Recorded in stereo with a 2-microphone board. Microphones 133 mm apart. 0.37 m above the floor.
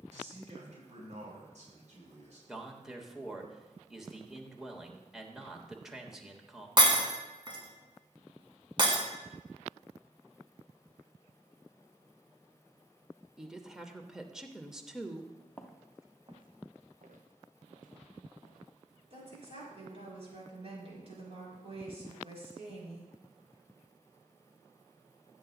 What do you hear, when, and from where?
0.1 s a man speaking: 65° right (ahead or behind), 3 m
2.5 s a man speaking: 5° right (ahead or behind), 1.1 m
6.8 s breaking glass: 35° right (ahead or behind), 1.7 m
13.4 s a woman speaking: 5° right (ahead or behind), 0.8 m
15.6 s footsteps: 5° left (ahead or behind), 1.1 m; by 18.6 s 85° right, 3 m
19.1 s a woman speaking: 50° right (ahead or behind), 5 m